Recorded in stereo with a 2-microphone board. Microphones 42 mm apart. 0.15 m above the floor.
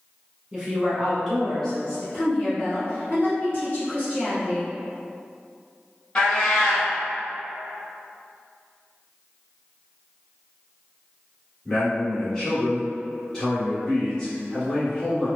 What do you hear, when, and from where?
0.5 s a woman speaking: 25° right (ahead or behind), 1.1 m; by 2.0 s 25° left (ahead or behind), 1.2 m
2.1 s a woman speaking: 45° left (ahead or behind), 1.4 m
6.2 s a cat meowing: 30° left (ahead or behind), 1.1 m
11.7 s a man speaking: 15° left (ahead or behind), 1.1 m